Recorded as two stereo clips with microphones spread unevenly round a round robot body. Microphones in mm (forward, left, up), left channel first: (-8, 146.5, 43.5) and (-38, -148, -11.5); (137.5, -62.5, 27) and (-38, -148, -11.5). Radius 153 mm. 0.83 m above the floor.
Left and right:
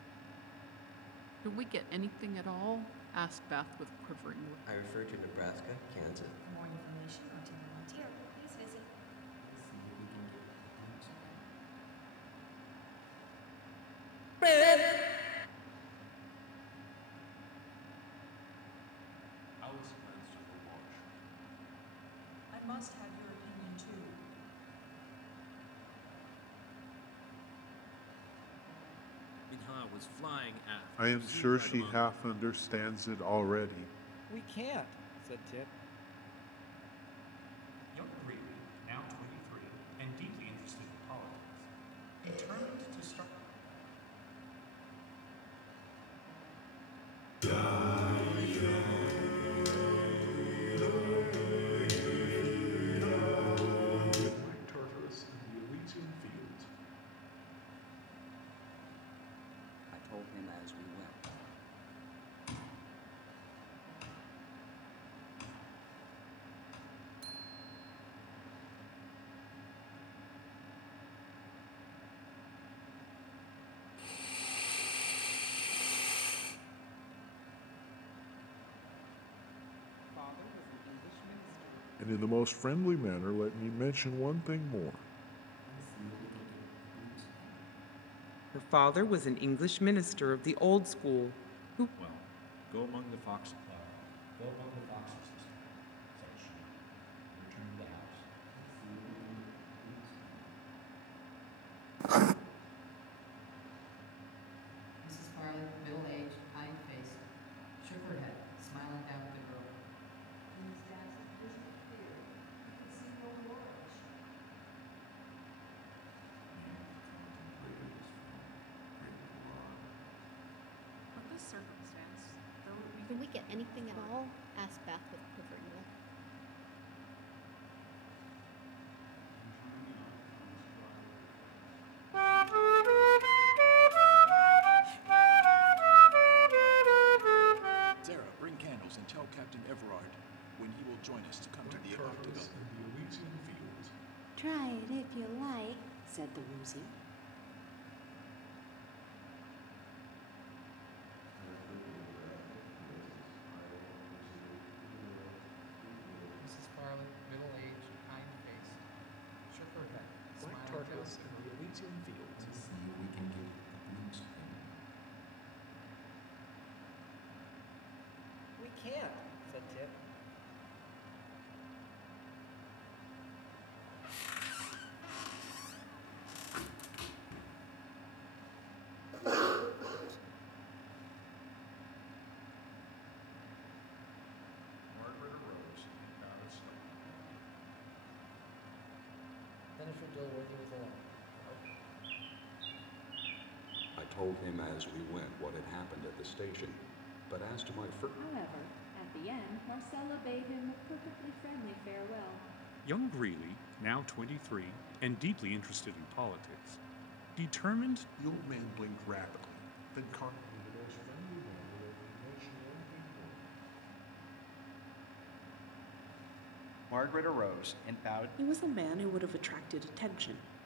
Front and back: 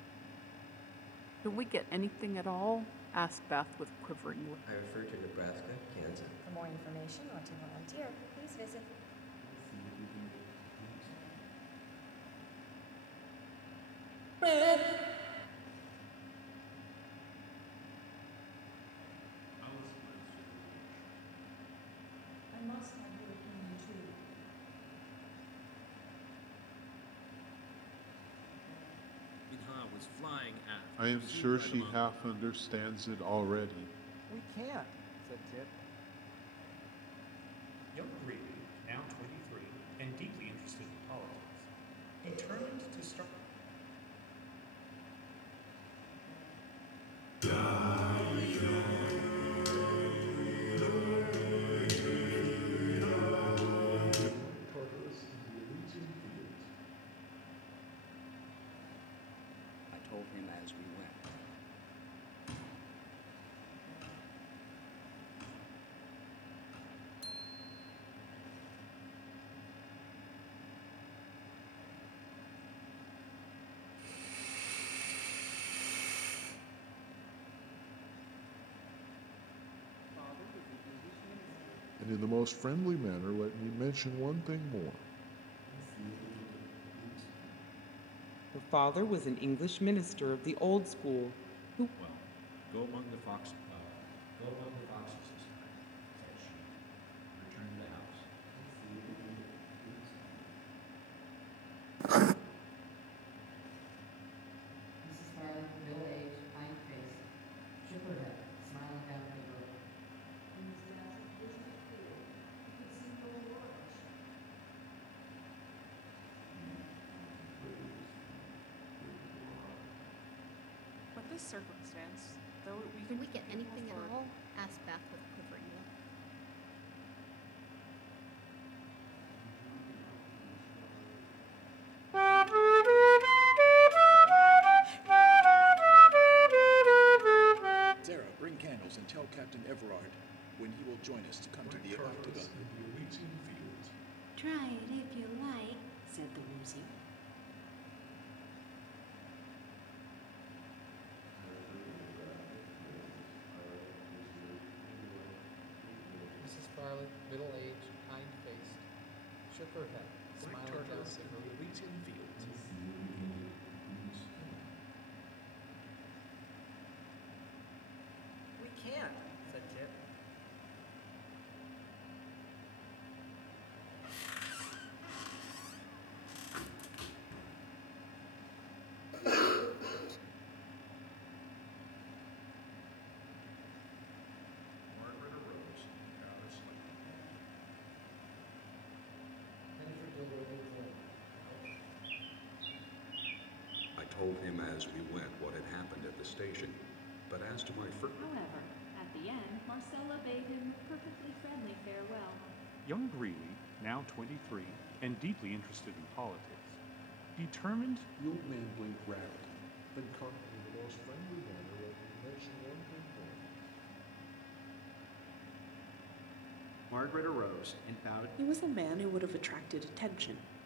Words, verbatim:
Do we get anything at all? Asked Beth with quivering lips. I refer to Nebraska, Kansas. For more information or to volunteer, please visit. I must have your opinion too. Minha was flying at. I am sure she half understands it already. We can't, said Tit. Young Greeley, now twenty-three, and deeply interested in politics, determined to start. And in the most friendly manner, let me mention one thing more. Her father was an English minister of the old school who... Well, go among the foxes. Uh, go among the foxes this time, said she. Return to the house. Missus Fry, middle-aged, kind-faced, shook her head, smiling down at the girl. This circumstance, though we Did we get anything at all? Asked Beth with quivering lip. Sarah, bring candles and tell Captain Everard when he will join us to come to the Octagon. The Elysian Fields. Try it if you like, said the woozy. Middle-aged, kind-faced, shook her head, smiling down at the Elysian Fields. We can't, said Tit. I told him as we went what had happened at the station, but as to my first... However, at the end, Marcella bade him a perfectly friendly farewell. Young Greeley, now twenty-three, and deeply interested in politics, determined... The old man blinked rapidly, then commented in the most friendly manner that he mentioned one thing more. Margaret arose and bowed. He was a man who would have attracted attention,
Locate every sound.
1.4 s a woman speaking: 60° right, 0.8 m
4.7 s a man speaking: 55° left, 3 m
6.4 s a woman speaking: 50° right, 4.5 m
9.4 s a man speaking: 85° left, 6 m
14.4 s singing: 130° left, 0.9 m
19.6 s a man speaking: 75° left, 5 m
22.5 s a woman speaking: 95° left, 4.5 m
29.5 s a man speaking: 35° left, 1.1 m
31.0 s a man speaking: 175° left, 0.8 m
34.3 s a man speaking: 155° left, 0.7 m
37.9 s a man speaking: 115° right, 5 m
42.2 s a bird: 85° left, 7 m
47.4 s singing: 30° left, 3 m
54.4 s a man speaking: 130° left, 3 m
59.9 s a man speaking: 25° right, 1.5 m
61.2 s an alarm clock: 75° left, 6 m
67.2 s a bicycle bell: 100° right, 8 m
74.0 s a hiss: 160° left, 1.7 m
80.0 s a woman speaking: 80° left, 1.9 m
82.0 s a man speaking: 175° left, 0.6 m
85.7 s a man speaking: 170° left, 7.5 m
88.5 s a woman speaking: 70° left, 0.5 m
92.0 s a man speaking: 40° left, 1.2 m
93.7 s a man speaking: 160° right, 5 m
98.5 s a man speaking: 160° right, 10 m
102.0 s writing: 135° right, 0.5 m
105.0 s a man speaking: 120° left, 7.5 m
110.5 s a woman speaking: 65° left, 7 m
116.6 s a man speaking: 130° left, 6.5 m
121.2 s a woman speaking: 70° right, 2 m
123.1 s a woman speaking: 155° right, 1.0 m
129.4 s a man speaking: 95° left, 9.5 m
132.1 s a flute: 70° right, 0.8 m
138.0 s a man speaking: 120° right, 1.4 m
141.6 s a man speaking: 145° right, 2.5 m
144.4 s a woman speaking: 175° right, 2 m
151.4 s a man speaking: 170° left, 7.5 m
156.4 s a man speaking: 90° right, 4 m
160.4 s a man speaking: 5° left, 2.5 m
162.4 s a man speaking: 90° left, 6 m
168.6 s a man speaking: 15° left, 3 m
174.0 s a cupboard door: 40° left, 1.1 m
179.1 s a cough: 20° right, 1.7 m
184.9 s a man speaking: 40° left, 4 m
189.8 s a man speaking: 160° left, 5 m
191.7 s a bird: 110° right, 3 m
194.0 s a man speaking: 10° left, 3 m
198.2 s a woman speaking: 20° left, 2 m
202.8 s a man speaking: 125° left, 0.6 m
208.2 s a man speaking: 100° left, 1.7 m
210.4 s a man speaking: 35° right, 3.5 m
216.9 s a man speaking: 65° left, 1.5 m
218.4 s a woman speaking: 140° right, 1.7 m